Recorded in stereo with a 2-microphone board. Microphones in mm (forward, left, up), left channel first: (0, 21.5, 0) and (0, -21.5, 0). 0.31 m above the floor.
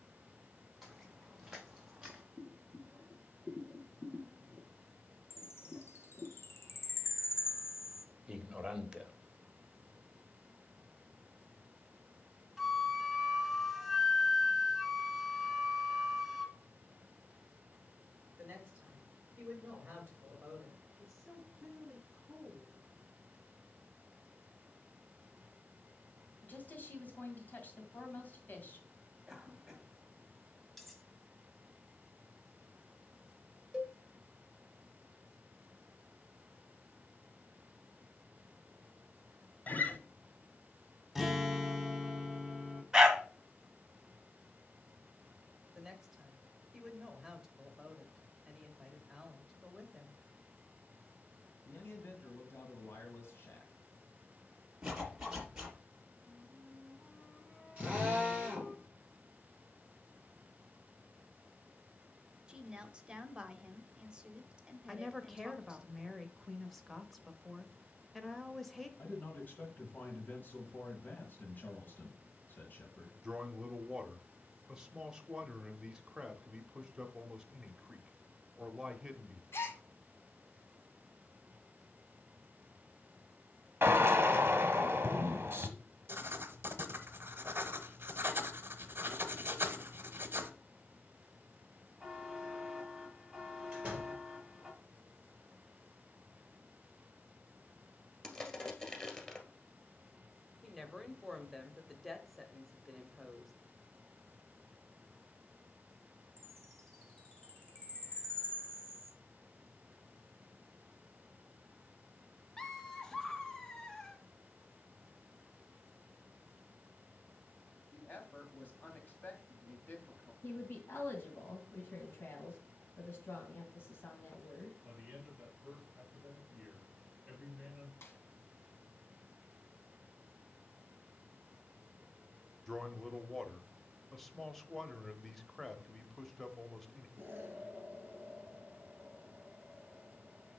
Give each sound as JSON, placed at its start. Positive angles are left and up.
{"t": 0.8, "sound": "footsteps", "side_deg": 0, "distance_m": 3.0}
{"t": 2.4, "sound": "boiling", "side_deg": 25, "distance_m": 1.3}
{"t": 5.3, "sound": "a chime", "side_deg": 70, "distance_m": 0.6}
{"t": 8.3, "sound": "a man speaking", "side_deg": -20, "distance_m": 0.9}
{"t": 12.6, "sound": "a flute", "side_deg": 0, "distance_m": 0.9}
{"t": 18.4, "sound": "a woman speaking", "side_deg": -25, "distance_m": 4.5}
{"t": 21.0, "sound": "a woman speaking", "side_deg": -15, "distance_m": 4.5}
{"t": 26.4, "sound": "a woman speaking", "side_deg": 45, "distance_m": 2.0}
{"t": 29.3, "sound": "a cough", "side_deg": -5, "distance_m": 2.0}
{"t": 30.8, "sound": "cutlery clinking", "side_deg": 5, "distance_m": 1.2}
{"t": 33.7, "sound": "a cowbell", "side_deg": -10, "distance_m": 1.6}
{"t": 39.7, "sound": "a guitar", "side_deg": 45, "distance_m": 0.9}
{"t": 41.1, "sound": "a guitar", "side_deg": -5, "distance_m": 0.7}
{"t": 42.9, "sound": "a dog barking", "side_deg": -15, "distance_m": 1.0}
{"t": 45.8, "sound": "a woman speaking", "side_deg": -10, "distance_m": 1.4}
{"t": 51.6, "sound": "a man speaking", "side_deg": 65, "distance_m": 3.0}
{"t": 54.8, "sound": "a zipper", "side_deg": -15, "distance_m": 4.5}
{"t": 56.2, "sound": "a flute", "side_deg": 15, "distance_m": 1.6}
{"t": 57.8, "sound": "a drill", "side_deg": -25, "distance_m": 4.0}
{"t": 62.5, "sound": "a woman speaking", "side_deg": -20, "distance_m": 0.9}
{"t": 64.9, "sound": "a woman speaking", "side_deg": 0, "distance_m": 0.9}
{"t": 69.0, "sound": "a man speaking", "side_deg": 45, "distance_m": 1.7}
{"t": 73.2, "sound": "a man speaking", "side_deg": -10, "distance_m": 0.9}
{"t": 79.5, "sound": "a gasp", "side_deg": 65, "distance_m": 1.4}
{"t": 83.8, "sound": "a drill", "side_deg": -55, "distance_m": 1.1}
{"t": 86.1, "sound": "writing", "side_deg": -55, "distance_m": 0.9}
{"t": 92.0, "sound": "a buzzer", "side_deg": -5, "distance_m": 3.0}
{"t": 93.7, "sound": "a door slam", "side_deg": -25, "distance_m": 4.0}
{"t": 98.2, "sound": "crushing", "side_deg": 15, "distance_m": 1.5}
{"t": 100.6, "sound": "a woman speaking", "side_deg": 0, "distance_m": 1.1}
{"t": 106.4, "sound": "a chime", "side_deg": 20, "distance_m": 1.4}
{"t": 112.6, "sound": "laughter", "side_deg": 15, "distance_m": 0.9}
{"t": 117.9, "sound": "a woman speaking", "side_deg": 40, "distance_m": 2.0}
{"t": 120.4, "sound": "a woman speaking", "side_deg": 60, "distance_m": 2.0}
{"t": 124.8, "sound": "a man speaking", "side_deg": -10, "distance_m": 4.5}
{"t": 128.0, "sound": "a snare drum", "side_deg": 70, "distance_m": 1.6}
{"t": 132.7, "sound": "a man speaking", "side_deg": 5, "distance_m": 0.9}
{"t": 137.2, "sound": "an explosion", "side_deg": -50, "distance_m": 2.5}